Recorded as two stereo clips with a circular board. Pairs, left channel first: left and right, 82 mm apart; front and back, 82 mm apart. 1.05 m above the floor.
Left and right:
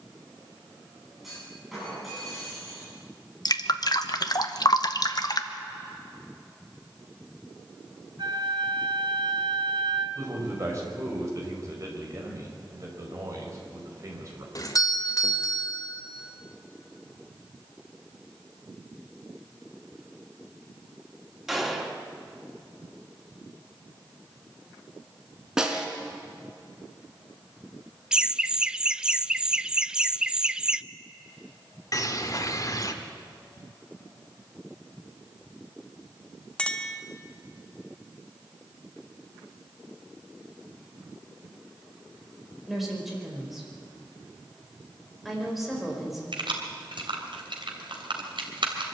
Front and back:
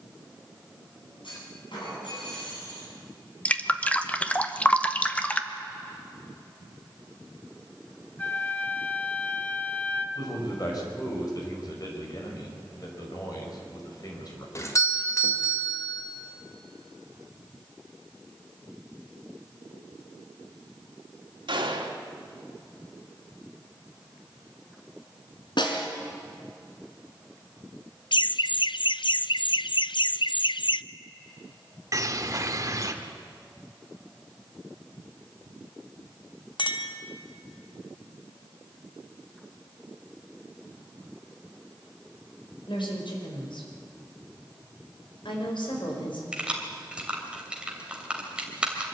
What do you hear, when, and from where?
1.2 s a clunk: straight ahead, 9.5 m
3.5 s dripping: 70° left, 1.0 m
8.2 s a flute: 70° right, 2.5 m
10.2 s a man speaking: 40° right, 5.5 m
14.6 s a doorbell: 50° left, 2 m
21.5 s a gunshot: 175° right, 2.5 m
25.6 s a snare drum: 10° right, 2.5 m
28.1 s laughter: 10° right, 0.5 m
31.9 s a bird: 135° left, 1.4 m
36.6 s a clink: 10° left, 1.4 m
42.7 s a woman speaking: straight ahead, 5 m
46.3 s keys jangling: 105° right, 3 m